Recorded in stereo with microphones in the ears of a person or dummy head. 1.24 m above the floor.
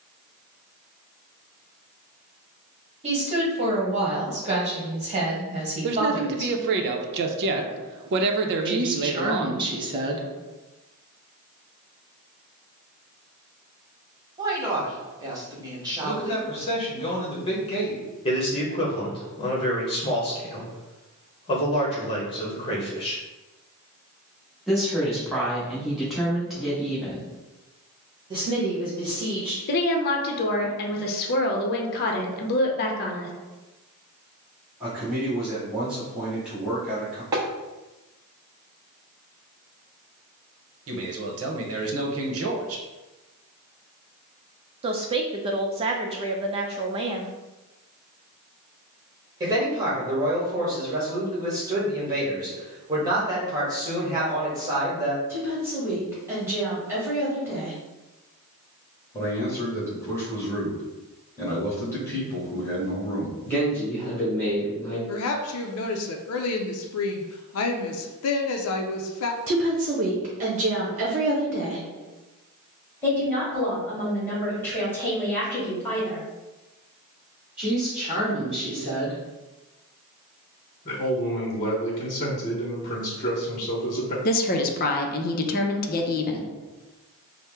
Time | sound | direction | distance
3.0 | a woman speaking | 35° right (ahead or behind) | 1.3 m
5.8 | a man speaking | 60° right (ahead or behind) | 0.6 m
8.7 | a woman speaking | 25° right (ahead or behind) | 0.5 m
14.4 | a woman speaking | 20° right (ahead or behind) | 1.1 m
16.0 | a man speaking | 30° left (ahead or behind) | 1.1 m
18.2 | a man speaking | 25° left (ahead or behind) | 1.1 m
24.7 | a woman speaking | centre (ahead or behind) | 1.5 m
28.3 | a woman speaking | 30° right (ahead or behind) | 1.3 m
29.7 | a woman speaking | 50° left (ahead or behind) | 0.7 m
34.8 | a man speaking | 5° right (ahead or behind) | 1.7 m
37.3 | tapping | 20° right (ahead or behind) | 0.8 m
40.9 | a man speaking | 75° right (ahead or behind) | 0.8 m
44.8 | a woman speaking | 30° right (ahead or behind) | 0.6 m
49.4 | a man speaking | 20° right (ahead or behind) | 1.4 m
55.3 | a woman speaking | 15° right (ahead or behind) | 1.9 m
59.1 | a man speaking | 10° left (ahead or behind) | 1.7 m
63.5 | a man speaking | 5° left (ahead or behind) | 1.8 m
65.1 | a woman speaking | 65° left (ahead or behind) | 0.5 m
69.5 | a woman speaking | 45° right (ahead or behind) | 0.9 m
73.0 | a woman speaking | 10° left (ahead or behind) | 2.0 m
77.6 | a woman speaking | 5° right (ahead or behind) | 1.7 m
80.8 | a man speaking | 35° left (ahead or behind) | 1.0 m
84.2 | a woman speaking | 40° left (ahead or behind) | 0.6 m